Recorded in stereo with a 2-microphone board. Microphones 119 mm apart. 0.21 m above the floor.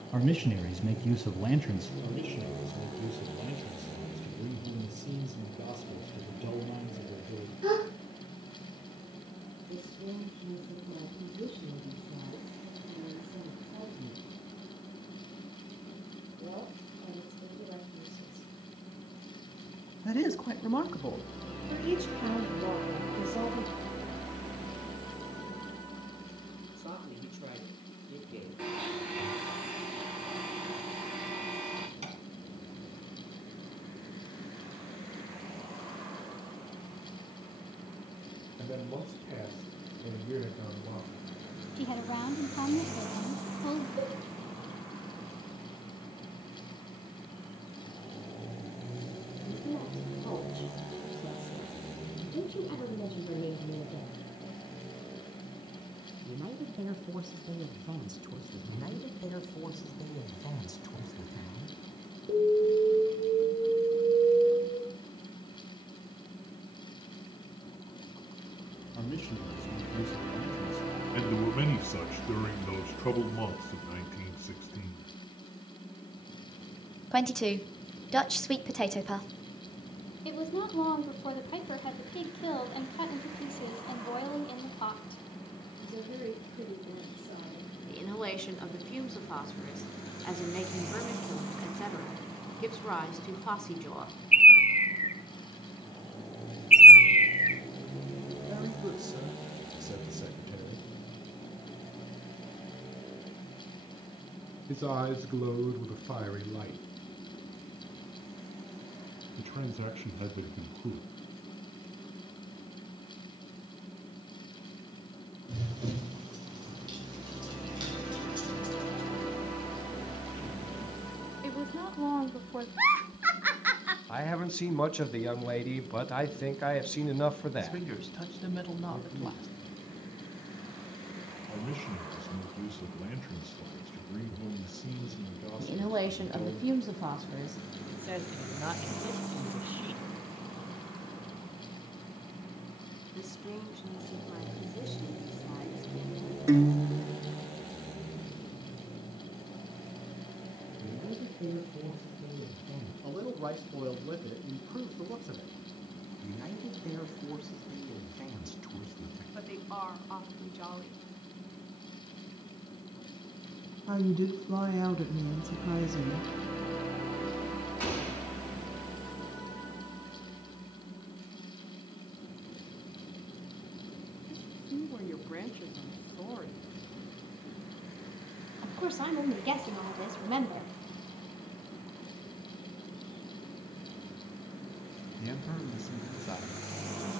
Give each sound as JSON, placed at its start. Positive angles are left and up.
{"t": 0.1, "sound": "a man speaking", "side_deg": -5, "distance_m": 1.2}
{"t": 2.0, "sound": "a man speaking", "side_deg": -70, "distance_m": 5.0}
{"t": 7.6, "sound": "a gasp", "side_deg": -40, "distance_m": 4.5}
{"t": 9.7, "sound": "a woman speaking", "side_deg": -45, "distance_m": 3.5}
{"t": 16.4, "sound": "a woman speaking", "side_deg": -50, "distance_m": 8.0}
{"t": 20.1, "sound": "a man speaking", "side_deg": 20, "distance_m": 1.4}
{"t": 21.7, "sound": "a woman speaking", "side_deg": -50, "distance_m": 5.5}
{"t": 26.8, "sound": "a man speaking", "side_deg": -55, "distance_m": 4.0}
{"t": 28.6, "sound": "a blender", "side_deg": -10, "distance_m": 7.5}
{"t": 32.0, "sound": "tapping", "side_deg": -60, "distance_m": 3.0}
{"t": 38.6, "sound": "a man speaking", "side_deg": -25, "distance_m": 6.5}
{"t": 41.8, "sound": "a woman speaking", "side_deg": 45, "distance_m": 1.3}
{"t": 44.0, "sound": "a cowbell", "side_deg": -50, "distance_m": 8.0}
{"t": 49.5, "sound": "a woman speaking", "side_deg": 35, "distance_m": 6.0}
{"t": 56.2, "sound": "a man speaking", "side_deg": -35, "distance_m": 2.0}
{"t": 58.6, "sound": "a man speaking", "side_deg": 30, "distance_m": 1.9}
{"t": 62.3, "sound": "an alarm", "side_deg": -40, "distance_m": 5.0}
{"t": 69.0, "sound": "a man speaking", "side_deg": 25, "distance_m": 1.6}
{"t": 71.1, "sound": "a man speaking", "side_deg": 20, "distance_m": 1.6}
{"t": 77.1, "sound": "a woman speaking", "side_deg": 5, "distance_m": 1.1}
{"t": 80.2, "sound": "a woman speaking", "side_deg": 45, "distance_m": 1.7}
{"t": 85.8, "sound": "a woman speaking", "side_deg": -75, "distance_m": 9.0}
{"t": 87.9, "sound": "a woman speaking", "side_deg": 5, "distance_m": 2.5}
{"t": 94.3, "sound": "a bird", "side_deg": 65, "distance_m": 1.3}
{"t": 98.5, "sound": "a man speaking", "side_deg": -30, "distance_m": 3.0}
{"t": 104.7, "sound": "a man speaking", "side_deg": -15, "distance_m": 3.0}
{"t": 109.4, "sound": "a man speaking", "side_deg": -55, "distance_m": 2.0}
{"t": 115.5, "sound": "running footsteps", "side_deg": -30, "distance_m": 5.0}
{"t": 121.4, "sound": "a woman speaking", "side_deg": -15, "distance_m": 1.3}
{"t": 122.8, "sound": "a giggle", "side_deg": -15, "distance_m": 1.0}
{"t": 124.1, "sound": "a man speaking", "side_deg": 10, "distance_m": 1.1}
{"t": 127.6, "sound": "a woman speaking", "side_deg": 0, "distance_m": 1.7}
{"t": 128.9, "sound": "a man speaking", "side_deg": -50, "distance_m": 8.5}
{"t": 131.5, "sound": "a man speaking", "side_deg": 0, "distance_m": 3.5}
{"t": 135.6, "sound": "a woman speaking", "side_deg": -30, "distance_m": 1.3}
{"t": 137.9, "sound": "a man speaking", "side_deg": -15, "distance_m": 1.4}
{"t": 143.2, "sound": "a woman speaking", "side_deg": 0, "distance_m": 2.5}
{"t": 146.5, "sound": "a guitar", "side_deg": -25, "distance_m": 3.5}
{"t": 150.8, "sound": "a man speaking", "side_deg": -60, "distance_m": 4.0}
{"t": 153.0, "sound": "a man speaking", "side_deg": -35, "distance_m": 2.0}
{"t": 156.2, "sound": "a man speaking", "side_deg": -5, "distance_m": 2.0}
{"t": 159.3, "sound": "a woman speaking", "side_deg": 0, "distance_m": 2.0}
{"t": 163.9, "sound": "a woman speaking", "side_deg": -30, "distance_m": 1.9}
{"t": 167.8, "sound": "an explosion", "side_deg": 10, "distance_m": 6.5}
{"t": 174.3, "sound": "a woman speaking", "side_deg": 15, "distance_m": 1.5}
{"t": 178.6, "sound": "a woman speaking", "side_deg": -45, "distance_m": 2.0}
{"t": 185.2, "sound": "a man speaking", "side_deg": 25, "distance_m": 1.3}